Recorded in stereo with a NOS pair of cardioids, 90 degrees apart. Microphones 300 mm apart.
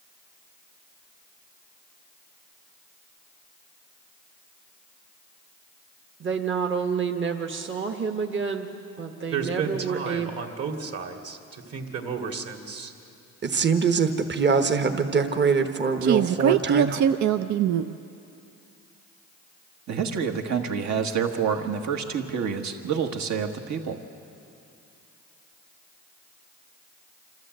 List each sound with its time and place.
6.2 s a woman speaking: 40° right, 1.3 m
9.3 s a man speaking: 50° right, 2.5 m
13.4 s a woman speaking: 35° right, 1.2 m
16.0 s a woman speaking: 70° right, 0.6 m
19.9 s a man speaking: 65° right, 1.6 m